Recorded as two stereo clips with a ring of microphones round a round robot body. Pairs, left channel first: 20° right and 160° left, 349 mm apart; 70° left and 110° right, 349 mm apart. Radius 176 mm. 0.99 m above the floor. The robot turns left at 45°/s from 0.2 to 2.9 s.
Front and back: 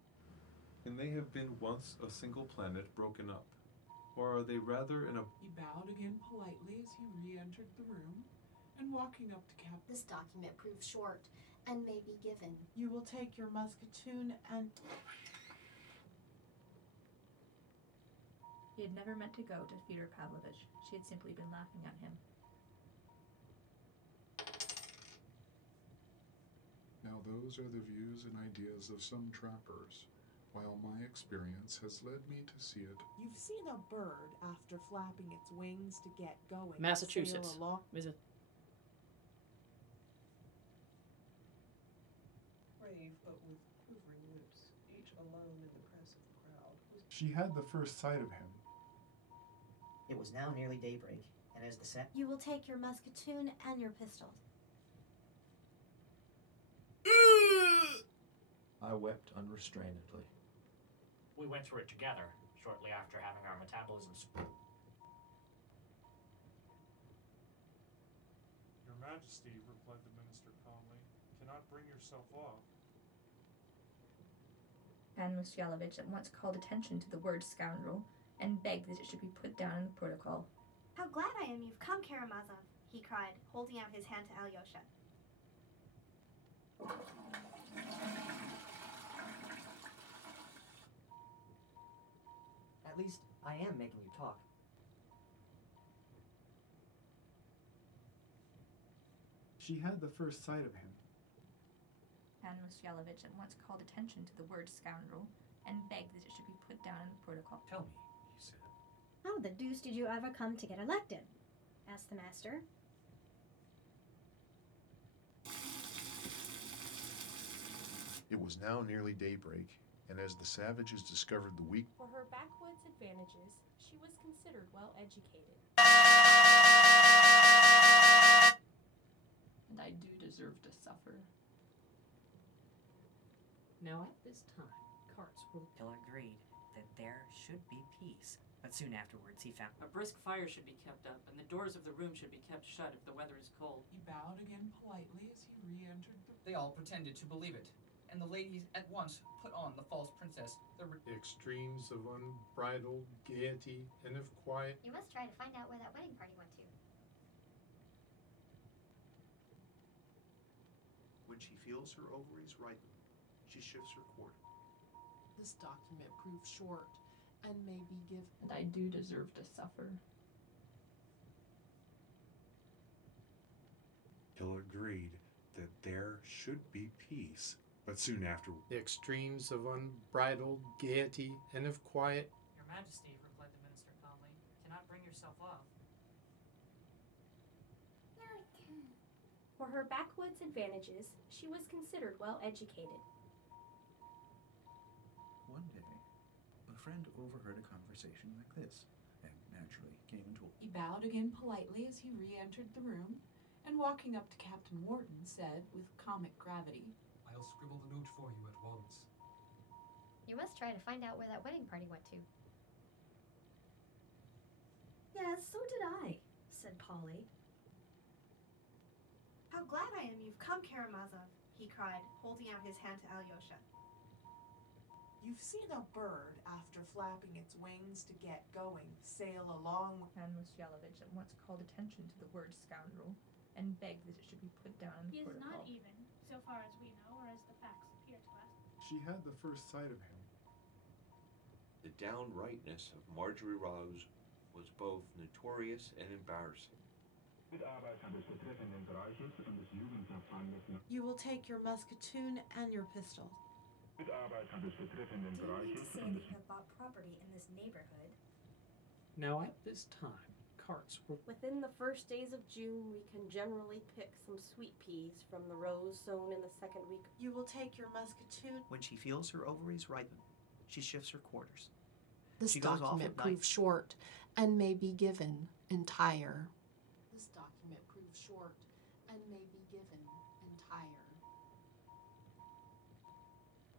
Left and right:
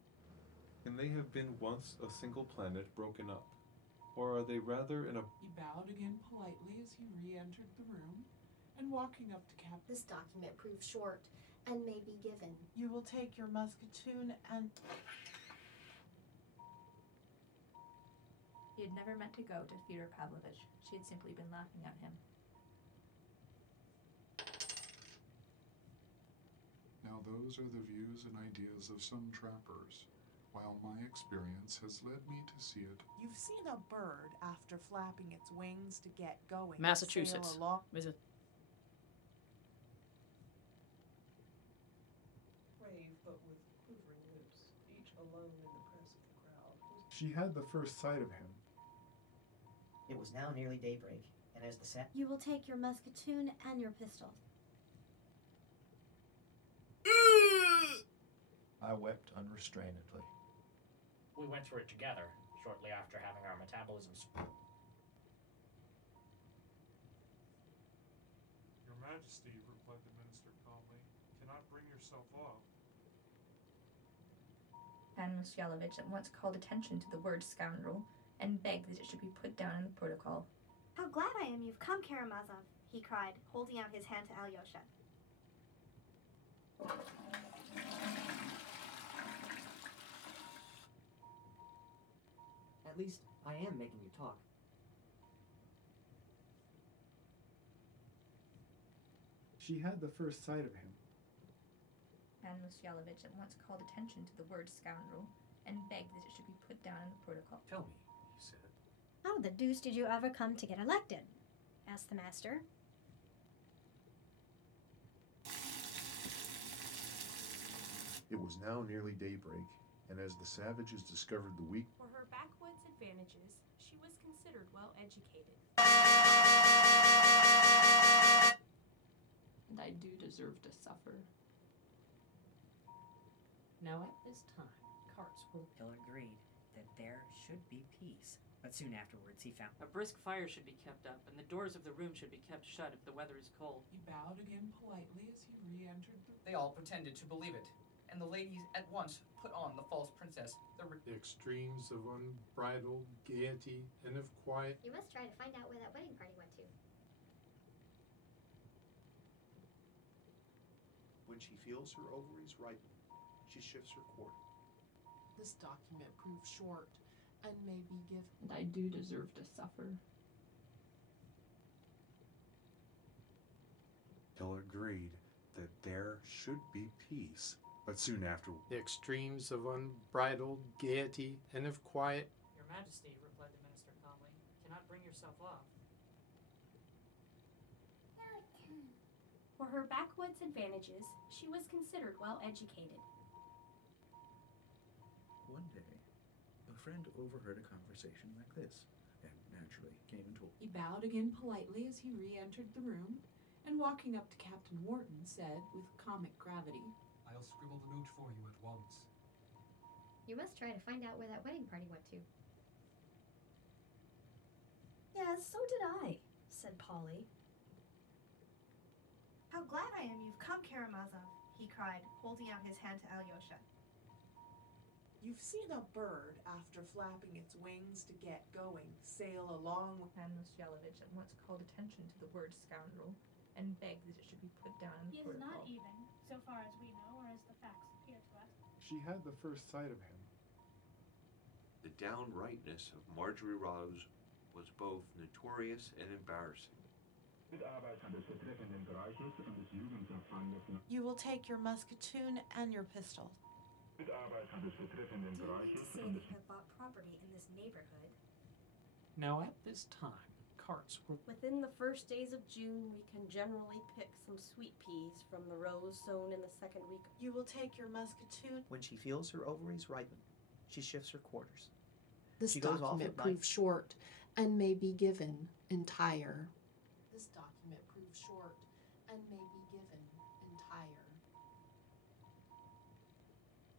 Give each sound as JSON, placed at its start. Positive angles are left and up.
{"t": 0.8, "sound": "a man speaking", "azimuth_deg": 45, "distance_m": 0.7}
{"t": 5.4, "sound": "a woman speaking", "azimuth_deg": -80, "distance_m": 1.5}
{"t": 9.9, "sound": "a woman speaking", "azimuth_deg": -65, "distance_m": 1.8}
{"t": 12.8, "sound": "a woman speaking", "azimuth_deg": 80, "distance_m": 1.3}
{"t": 14.8, "sound": "a squeak", "azimuth_deg": 80, "distance_m": 1.2}
{"t": 18.8, "sound": "a woman speaking", "azimuth_deg": 100, "distance_m": 1.0}
{"t": 24.4, "sound": "a dropped coin", "azimuth_deg": -55, "distance_m": 0.8}
{"t": 27.0, "sound": "a man speaking", "azimuth_deg": -80, "distance_m": 1.0}
{"t": 33.2, "sound": "a woman speaking", "azimuth_deg": -95, "distance_m": 0.6}
{"t": 36.8, "sound": "a woman speaking", "azimuth_deg": 90, "distance_m": 0.5}
{"t": 42.8, "sound": "a woman speaking", "azimuth_deg": -55, "distance_m": 2.0}
{"t": 47.1, "sound": "a man speaking", "azimuth_deg": 125, "distance_m": 0.8}
{"t": 50.1, "sound": "a man speaking", "azimuth_deg": -40, "distance_m": 1.7}
{"t": 52.1, "sound": "a woman speaking", "azimuth_deg": -50, "distance_m": 1.2}
{"t": 57.0, "sound": "a scream", "azimuth_deg": 25, "distance_m": 0.5}
{"t": 58.8, "sound": "a man speaking", "azimuth_deg": -130, "distance_m": 0.8}
{"t": 61.4, "sound": "a man speaking", "azimuth_deg": -50, "distance_m": 1.8}
{"t": 64.3, "sound": "knocking", "azimuth_deg": 115, "distance_m": 1.5}
{"t": 68.8, "sound": "a man speaking", "azimuth_deg": -110, "distance_m": 0.9}
{"t": 75.2, "sound": "a woman speaking", "azimuth_deg": -85, "distance_m": 1.5}
{"t": 81.0, "sound": "a woman speaking", "azimuth_deg": 65, "distance_m": 1.7}
{"t": 86.8, "sound": "a toilet flushing", "azimuth_deg": 75, "distance_m": 0.7}
{"t": 92.8, "sound": "a man speaking", "azimuth_deg": -35, "distance_m": 0.8}
{"t": 99.6, "sound": "a man speaking", "azimuth_deg": -60, "distance_m": 0.7}
{"t": 102.4, "sound": "a woman speaking", "azimuth_deg": 130, "distance_m": 0.9}
{"t": 107.7, "sound": "a man speaking", "azimuth_deg": -35, "distance_m": 1.8}
{"t": 109.2, "sound": "a woman speaking", "azimuth_deg": 65, "distance_m": 0.6}
{"t": 115.5, "sound": "boiling", "azimuth_deg": -125, "distance_m": 0.8}
{"t": 118.3, "sound": "a man speaking", "azimuth_deg": -30, "distance_m": 0.5}
{"t": 122.0, "sound": "a woman speaking", "azimuth_deg": -130, "distance_m": 0.7}
{"t": 125.8, "sound": "an alarm", "azimuth_deg": -15, "distance_m": 0.6}
{"t": 129.7, "sound": "a woman speaking", "azimuth_deg": 30, "distance_m": 1.0}
{"t": 133.8, "sound": "a man speaking", "azimuth_deg": -90, "distance_m": 0.7}
{"t": 135.8, "sound": "a man speaking", "azimuth_deg": 135, "distance_m": 0.8}
{"t": 139.8, "sound": "a man speaking", "azimuth_deg": -25, "distance_m": 1.0}
{"t": 143.9, "sound": "a woman speaking", "azimuth_deg": -45, "distance_m": 2.0}
{"t": 146.4, "sound": "a man speaking", "azimuth_deg": 50, "distance_m": 1.9}
{"t": 151.1, "sound": "a man speaking", "azimuth_deg": -60, "distance_m": 1.7}
{"t": 154.8, "sound": "a woman speaking", "azimuth_deg": 10, "distance_m": 1.4}
{"t": 161.3, "sound": "a man speaking", "azimuth_deg": 0, "distance_m": 0.9}
{"t": 165.4, "sound": "a woman speaking", "azimuth_deg": -70, "distance_m": 0.8}
{"t": 168.4, "sound": "a woman speaking", "azimuth_deg": -40, "distance_m": 0.7}
{"t": 174.4, "sound": "a man speaking", "azimuth_deg": 5, "distance_m": 0.7}
{"t": 178.7, "sound": "a man speaking", "azimuth_deg": 160, "distance_m": 0.5}
{"t": 182.5, "sound": "a man speaking", "azimuth_deg": -35, "distance_m": 1.6}
{"t": 188.2, "sound": "a child speaking", "azimuth_deg": -80, "distance_m": 1.4}
{"t": 189.6, "sound": "a woman speaking", "azimuth_deg": 65, "distance_m": 1.4}
{"t": 195.5, "sound": "a man speaking", "azimuth_deg": 120, "distance_m": 0.8}
{"t": 200.6, "sound": "a woman speaking", "azimuth_deg": -55, "distance_m": 2.0}
{"t": 207.2, "sound": "a man speaking", "azimuth_deg": -50, "distance_m": 2.5}
{"t": 210.3, "sound": "a woman speaking", "azimuth_deg": -45, "distance_m": 0.7}
{"t": 215.1, "sound": "a woman speaking", "azimuth_deg": 65, "distance_m": 1.6}
{"t": 219.5, "sound": "a woman speaking", "azimuth_deg": -70, "distance_m": 1.9}
{"t": 225.2, "sound": "a woman speaking", "azimuth_deg": -50, "distance_m": 1.6}
{"t": 230.2, "sound": "a woman speaking", "azimuth_deg": -110, "distance_m": 0.7}
{"t": 235.1, "sound": "a woman speaking", "azimuth_deg": -70, "distance_m": 2.0}
{"t": 238.8, "sound": "a man speaking", "azimuth_deg": -30, "distance_m": 0.7}
{"t": 241.8, "sound": "a man speaking", "azimuth_deg": 90, "distance_m": 0.9}
{"t": 247.5, "sound": "a man speaking", "azimuth_deg": -60, "distance_m": 0.7}
{"t": 250.9, "sound": "a woman speaking", "azimuth_deg": -90, "distance_m": 0.6}
{"t": 254.0, "sound": "a man speaking", "azimuth_deg": -155, "distance_m": 0.5}
{"t": 255.3, "sound": "a woman speaking", "azimuth_deg": -70, "distance_m": 1.5}
{"t": 259.2, "sound": "a man speaking", "azimuth_deg": -85, "distance_m": 0.6}
{"t": 261.3, "sound": "a woman speaking", "azimuth_deg": 75, "distance_m": 0.7}
{"t": 267.2, "sound": "a woman speaking", "azimuth_deg": 100, "distance_m": 1.5}
{"t": 268.7, "sound": "a man speaking", "azimuth_deg": -10, "distance_m": 0.5}
{"t": 272.4, "sound": "a woman speaking", "azimuth_deg": 130, "distance_m": 0.6}
{"t": 277.1, "sound": "a woman speaking", "azimuth_deg": 80, "distance_m": 1.7}